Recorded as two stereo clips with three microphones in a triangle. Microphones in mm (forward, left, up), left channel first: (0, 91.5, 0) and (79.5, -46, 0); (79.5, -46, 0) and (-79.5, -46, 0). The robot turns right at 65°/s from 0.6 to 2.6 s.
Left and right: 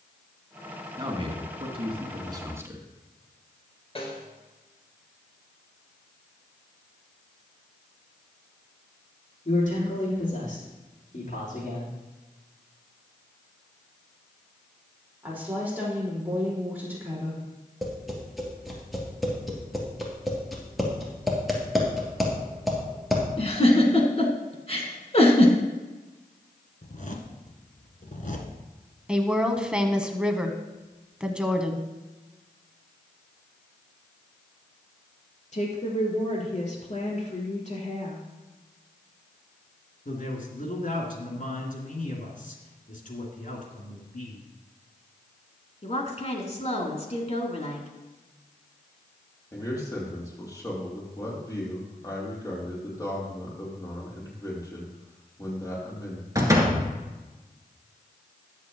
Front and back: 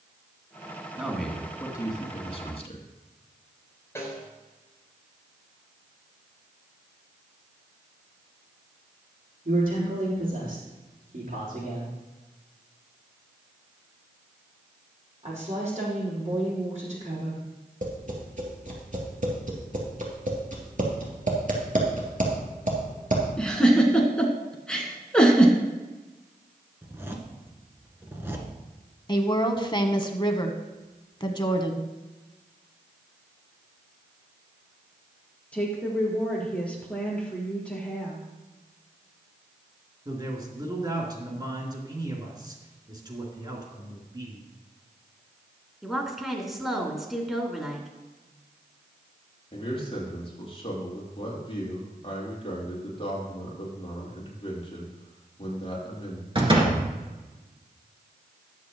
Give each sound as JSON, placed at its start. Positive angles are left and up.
{"t": 1.0, "sound": "a man speaking", "azimuth_deg": -100, "distance_m": 2.0}
{"t": 4.0, "sound": "a snare drum", "azimuth_deg": 70, "distance_m": 4.0}
{"t": 9.4, "sound": "a man speaking", "azimuth_deg": 155, "distance_m": 6.0}
{"t": 15.2, "sound": "a woman speaking", "azimuth_deg": -140, "distance_m": 5.5}
{"t": 17.8, "sound": "tapping", "azimuth_deg": -150, "distance_m": 3.0}
{"t": 23.4, "sound": "a giggle", "azimuth_deg": 85, "distance_m": 1.7}
{"t": 26.8, "sound": "a zipper", "azimuth_deg": 110, "distance_m": 1.7}
{"t": 29.1, "sound": "a woman speaking", "azimuth_deg": 20, "distance_m": 1.2}
{"t": 35.5, "sound": "a woman speaking", "azimuth_deg": 80, "distance_m": 4.0}
{"t": 40.0, "sound": "a man speaking", "azimuth_deg": 120, "distance_m": 2.5}
{"t": 45.8, "sound": "a woman speaking", "azimuth_deg": 90, "distance_m": 2.5}
{"t": 49.5, "sound": "a man speaking", "azimuth_deg": 50, "distance_m": 4.5}
{"t": 56.4, "sound": "a door slam", "azimuth_deg": -125, "distance_m": 2.5}